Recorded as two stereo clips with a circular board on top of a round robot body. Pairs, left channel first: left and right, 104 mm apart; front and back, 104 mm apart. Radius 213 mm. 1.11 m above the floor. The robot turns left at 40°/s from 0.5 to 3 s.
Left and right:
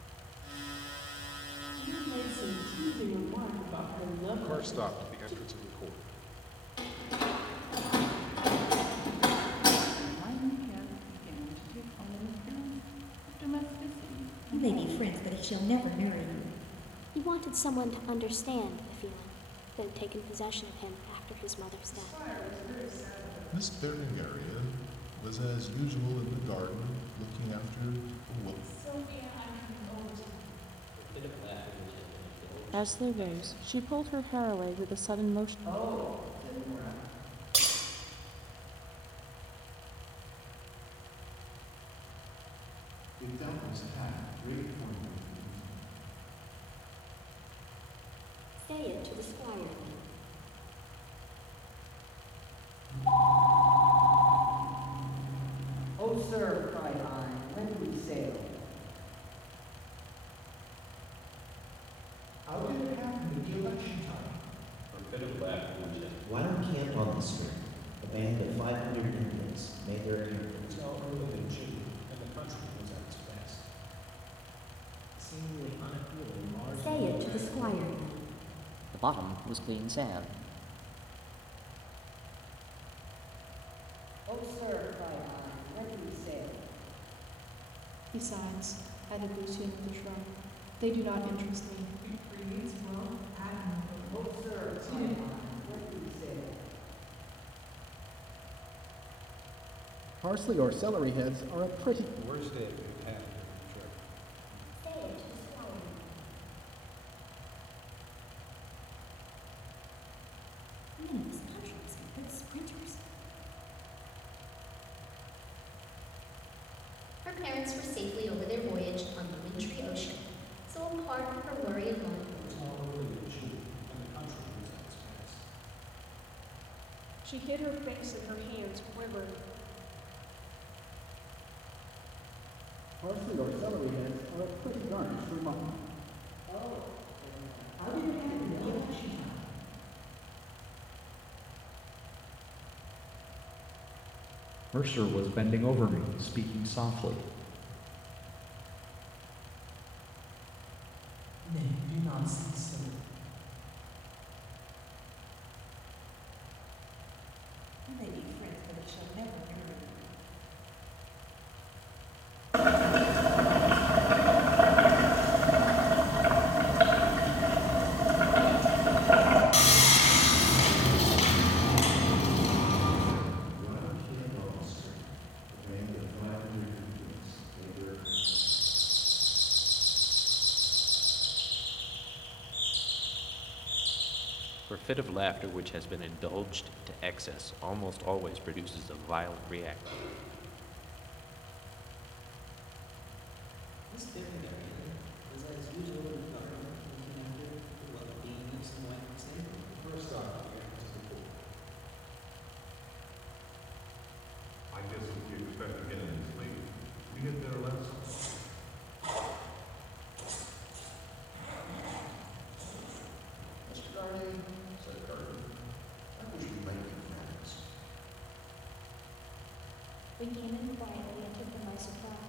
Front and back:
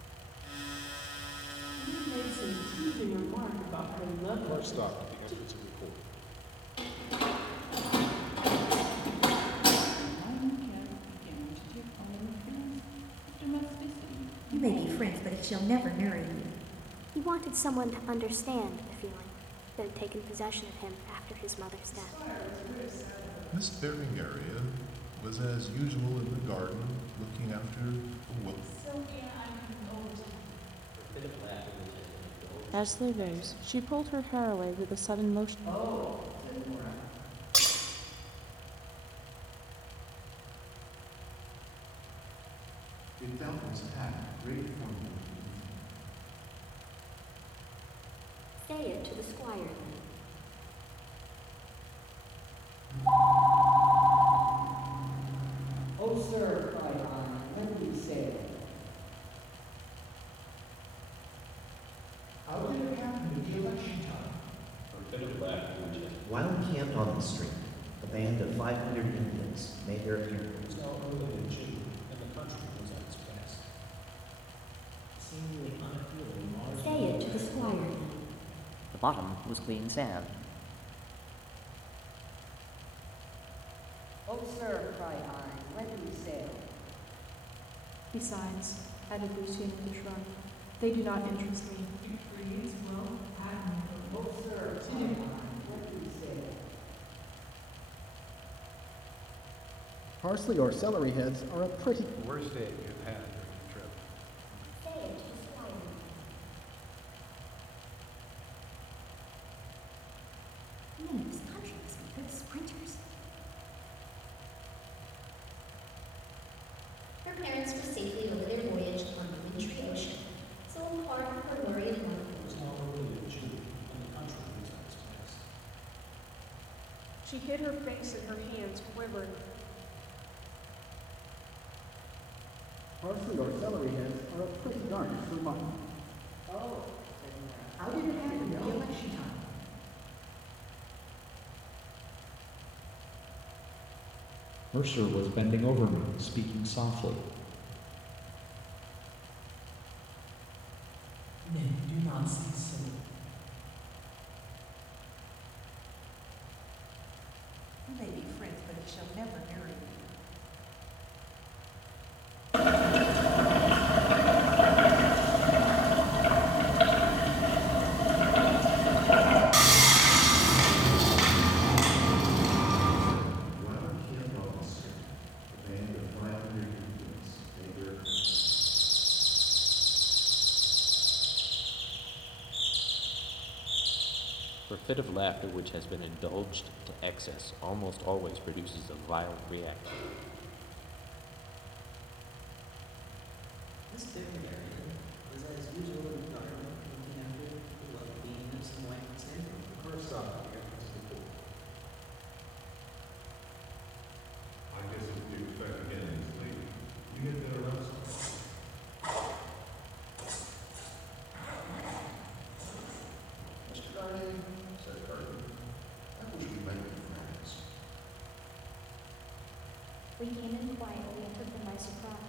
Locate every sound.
1.8 s a woman speaking: 5° right, 4 m; by 5.3 s 50° right, 4 m
4.3 s a man speaking: 5° left, 1.1 m
6.8 s a door slam: 40° left, 1.4 m
10.0 s a woman speaking: 15° left, 1.8 m
14.5 s a woman speaking: 110° left, 1.7 m
17.1 s a woman speaking: 110° left, 0.7 m
21.9 s a woman speaking: 5° right, 7 m
23.5 s a man speaking: 105° left, 1.2 m
28.6 s a woman speaking: 45° left, 5 m
31.0 s a man speaking: 65° left, 4.5 m
32.7 s a woman speaking: 135° right, 0.5 m
35.6 s a woman speaking: 20° right, 3 m
37.5 s breaking glass: 80° right, 4 m
43.2 s a man speaking: 60° left, 3.5 m
48.6 s a woman speaking: 75° right, 2 m
52.9 s a phone ringing: 85° left, 2.5 m
56.0 s a man speaking: 15° left, 4 m
62.5 s a man speaking: 25° right, 4.5 m
64.9 s a man speaking: 35° right, 5.5 m
66.2 s a man speaking: 80° right, 2.5 m
70.5 s a man speaking: 35° right, 6.5 m
75.1 s a man speaking: 30° left, 2 m
76.7 s a woman speaking: 25° left, 1.3 m
78.9 s a man speaking: 65° right, 0.9 m
84.3 s a man speaking: 85° right, 3.5 m
88.1 s a woman speaking: 70° right, 1.5 m
92.0 s a woman speaking: 30° right, 6 m
94.1 s a man speaking: 15° left, 4.5 m
100.2 s a man speaking: 50° right, 0.8 m
102.2 s a man speaking: 100° right, 1.3 m
104.7 s a woman speaking: 45° left, 5.5 m
111.0 s a woman speaking: 100° left, 2.5 m
117.2 s a woman speaking: straight ahead, 4.5 m
122.3 s a man speaking: 25° left, 5.5 m
127.2 s a woman speaking: 60° right, 1.8 m
133.0 s a man speaking: 65° right, 1.7 m
136.5 s a woman speaking: 95° left, 4 m
137.8 s a man speaking: 90° left, 4 m
144.7 s a man speaking: 15° left, 0.9 m
151.4 s a woman speaking: 35° right, 5 m
157.9 s a woman speaking: 90° right, 2 m
162.5 s boiling: 25° right, 2 m
169.5 s sawing: 95° left, 2.5 m
173.6 s a man speaking: 60° right, 4 m
178.1 s a doorbell: 20° left, 3 m
184.7 s a man speaking: 5° right, 0.7 m
189.8 s a snare drum: 40° right, 5 m
193.9 s a man speaking: 55° left, 3.5 m
199.7 s a man speaking: 70° right, 3.5 m
204.7 s a man speaking: 15° left, 5 m
208.0 s a zipper: 70° right, 3.5 m
213.6 s a man speaking: 45° left, 4 m
220.2 s a woman speaking: 70° left, 2.5 m